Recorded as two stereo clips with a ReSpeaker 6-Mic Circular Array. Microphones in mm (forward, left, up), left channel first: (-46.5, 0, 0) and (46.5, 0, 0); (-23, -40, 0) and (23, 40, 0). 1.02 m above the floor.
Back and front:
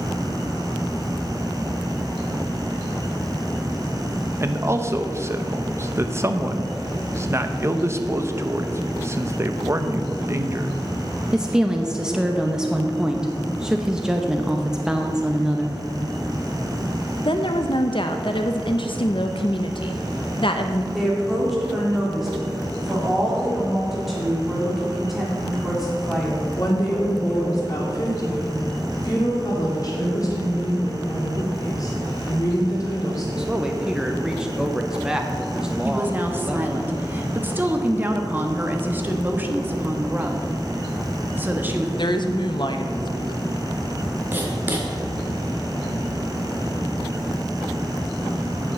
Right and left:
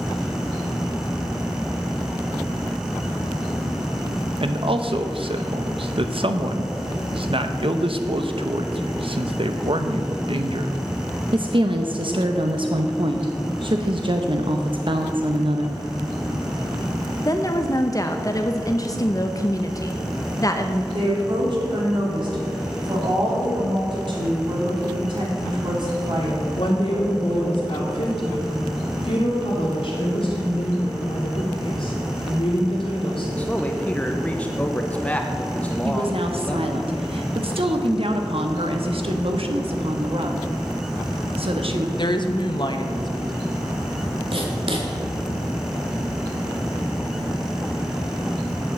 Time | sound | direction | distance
4.4 | a man speaking | 60° left | 0.8 m
11.3 | a woman speaking | 80° left | 0.8 m
17.2 | a woman speaking | 170° right | 0.7 m
20.9 | a woman speaking | 85° left | 3.5 m
26.6 | a woman speaking | 130° right | 2.5 m
33.4 | a man speaking | 70° right | 0.8 m
35.9 | a woman speaking | 70° left | 1.2 m
42.0 | a woman speaking | 150° right | 1.0 m
44.3 | writing | 65° left | 1.8 m